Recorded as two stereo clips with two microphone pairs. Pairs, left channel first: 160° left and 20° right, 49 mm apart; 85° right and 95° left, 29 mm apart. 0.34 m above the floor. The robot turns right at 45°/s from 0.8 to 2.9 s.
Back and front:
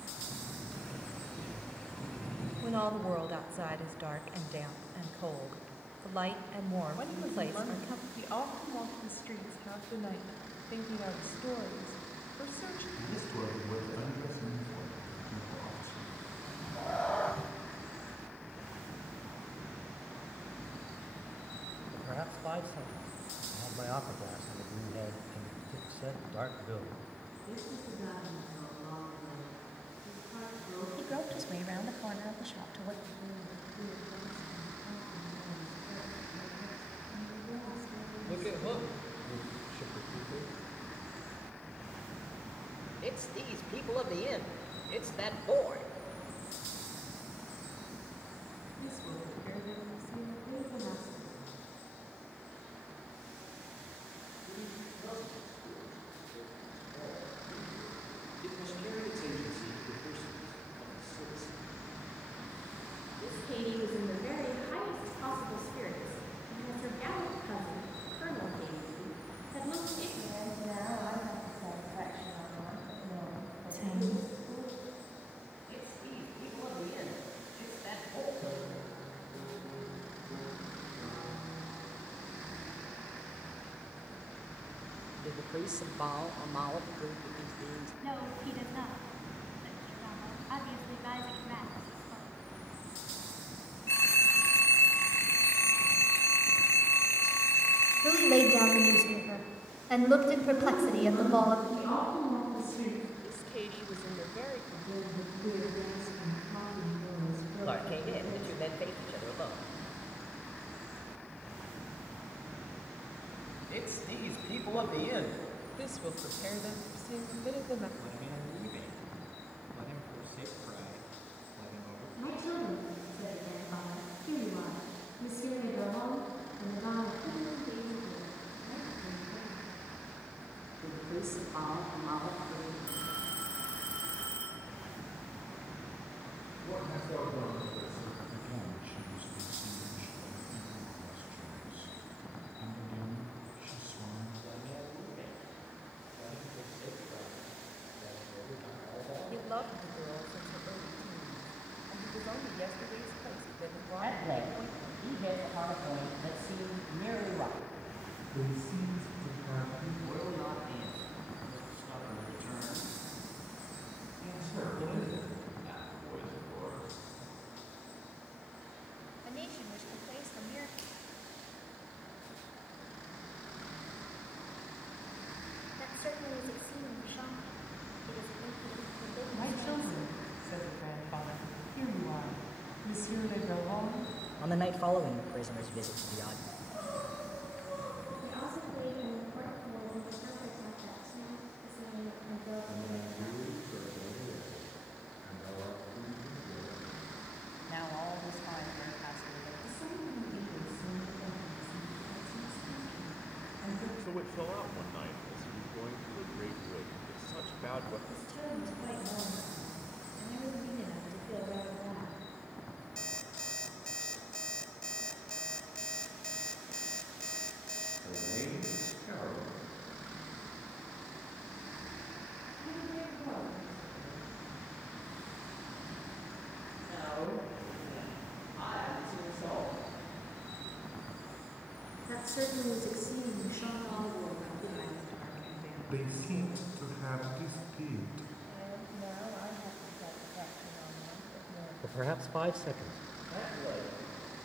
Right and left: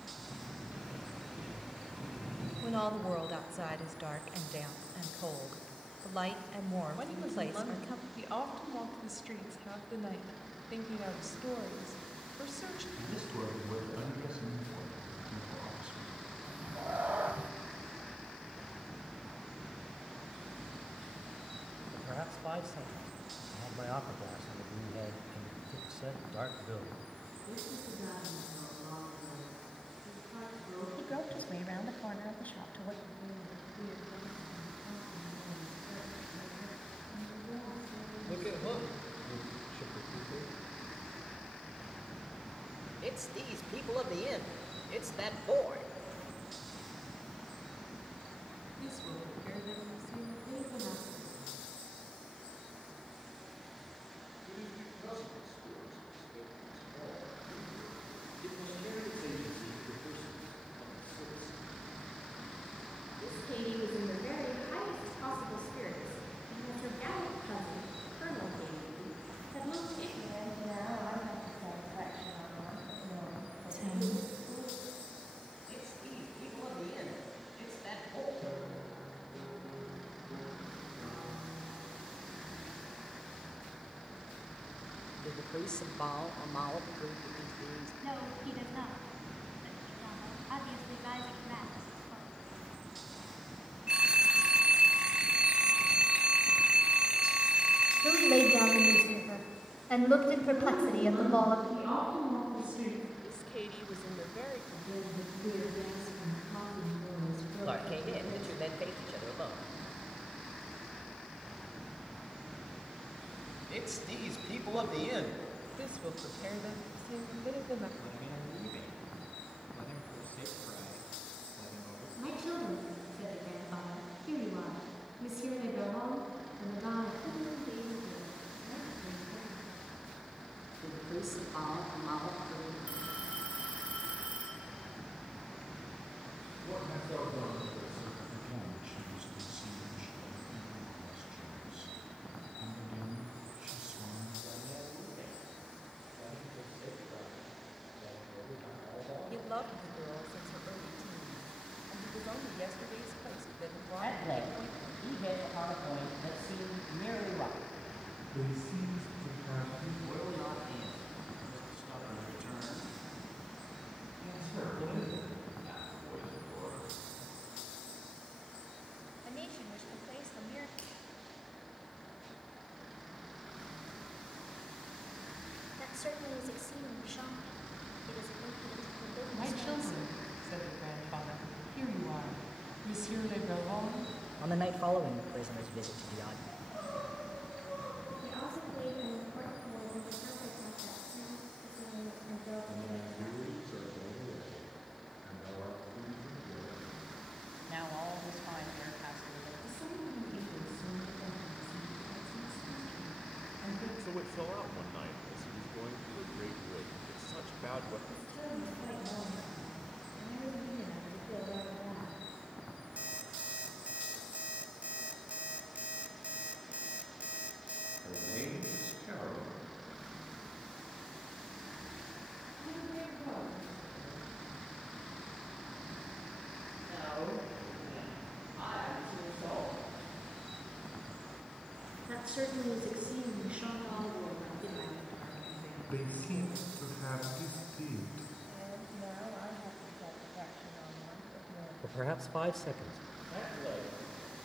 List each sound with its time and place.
0.3 s cutlery clinking: 85° left, 7.5 m; by 2.5 s 160° left, 7.5 m
2.6 s a woman speaking: 5° right, 1.1 m; by 8.0 s 10° left, 1.1 m
7.0 s a woman speaking: straight behind, 1.8 m
13.0 s a man speaking: 145° left, 3 m
16.4 s a cat meowing: 95° left, 0.8 m
21.9 s a man speaking: 35° left, 1.4 m
27.5 s a woman speaking: 90° left, 3.5 m
31.0 s a woman speaking: 100° right, 1.7 m
33.0 s a woman speaking: 45° right, 5.5 m
38.3 s a man speaking: 125° right, 1.4 m
43.0 s a man speaking: 160° left, 1.3 m
48.8 s a woman speaking: straight behind, 3 m
54.5 s a man speaking: 175° left, 7.5 m
58.4 s a man speaking: 120° right, 8 m
63.2 s a woman speaking: 135° right, 5 m
70.2 s a woman speaking: 45° left, 3 m
73.7 s a woman speaking: 40° left, 3.5 m
75.7 s a man speaking: 155° right, 3 m
78.4 s a piano: 50° left, 7.5 m
85.2 s a woman speaking: 80° right, 0.9 m
88.0 s a woman speaking: 40° left, 3 m
93.9 s a phone ringing: 145° left, 1.3 m
98.0 s a woman speaking: 105° right, 1.7 m
100.6 s a woman speaking: 135° left, 5 m
103.2 s a woman speaking: 135° right, 1.1 m
104.7 s a woman speaking: 5° right, 5 m
107.7 s a man speaking: 150° left, 1.3 m
113.7 s a man speaking: straight behind, 2 m
115.8 s a woman speaking: 65° left, 1.4 m
118.0 s a man speaking: 75° right, 3 m
122.2 s a woman speaking: 170° left, 4 m
127.2 s a woman speaking: 5° left, 4.5 m
130.8 s a woman speaking: 5° left, 4.5 m
132.9 s a phone ringing: 125° left, 3 m
136.6 s a man speaking: 170° left, 7 m
138.3 s a man speaking: 35° left, 2 m
144.4 s a man speaking: 80° left, 8 m
149.3 s a woman speaking: 20° left, 1.4 m
154.0 s a man speaking: 55° right, 1.7 m
158.3 s a man speaking: 20° left, 4 m
160.0 s a man speaking: 35° left, 3.5 m
164.2 s a man speaking: 50° left, 7.5 m
169.2 s a woman speaking: 130° right, 1.7 m
170.8 s a finger snap: 135° right, 5 m
175.8 s a woman speaking: 165° right, 2 m
179.3 s a woman speaking: 165° left, 2.5 m
184.4 s a man speaking: 95° left, 1.1 m
186.5 s crying: 135° right, 9 m
188.2 s a woman speaking: 45° right, 4 m
192.7 s a man speaking: 160° right, 3.5 m
197.7 s a woman speaking: 135° left, 1.9 m
199.6 s a woman speaking: 160° right, 7 m
204.0 s a man speaking: 165° right, 0.9 m
208.1 s a woman speaking: 120° right, 7 m
213.0 s an alarm clock: 90° left, 1.3 m
218.0 s a man speaking: 145° left, 5.5 m
222.6 s a woman speaking: 140° right, 10 m
226.8 s a man speaking: 110° left, 8 m
232.1 s a woman speaking: 135° left, 4.5 m
233.7 s a woman speaking: 95° right, 5.5 m
235.9 s a man speaking: 75° right, 4 m
238.5 s a woman speaking: 25° left, 1.6 m
241.8 s a man speaking: 40° right, 0.8 m
243.3 s a man speaking: 5° right, 7.5 m